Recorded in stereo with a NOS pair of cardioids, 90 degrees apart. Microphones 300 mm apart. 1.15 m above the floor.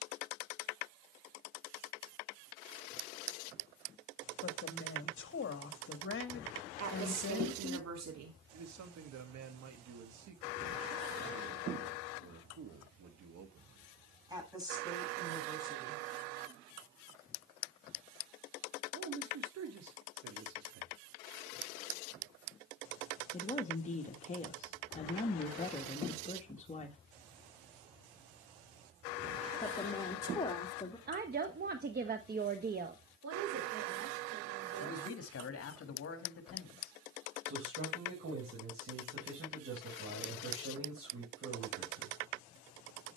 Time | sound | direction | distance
4.4 | a woman speaking | 40° left | 1.8 m
6.8 | a woman speaking | 60° right | 2.5 m
8.5 | a man speaking | 70° right | 2 m
14.3 | a woman speaking | 15° right | 6.5 m
18.9 | a man speaking | 60° right | 2.5 m
23.3 | a woman speaking | 25° left | 1.5 m
29.6 | a woman speaking | 15° left | 2.5 m
31.1 | a woman speaking | 30° right | 1.0 m
33.2 | a woman speaking | 55° right | 5 m
34.8 | a man speaking | 50° left | 1.8 m
37.5 | a man speaking | 50° right | 6 m